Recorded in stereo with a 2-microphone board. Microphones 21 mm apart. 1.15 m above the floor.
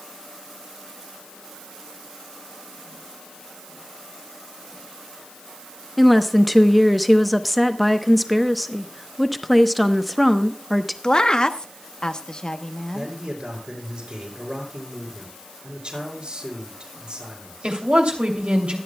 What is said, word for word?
In less than two years, he was upset by a conspiracy, which placed on the throne Art- Glass? Asked the Shaggy Man. Then he adopted in his game a rocking movement, and the child soothed in silence. If once we begin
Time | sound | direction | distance
6.0 | a woman speaking | centre (ahead or behind) | 0.9 m
11.0 | a woman speaking | 40° left (ahead or behind) | 0.9 m
12.9 | a man speaking | 60° right (ahead or behind) | 6 m
17.6 | a woman speaking | 75° right (ahead or behind) | 2.5 m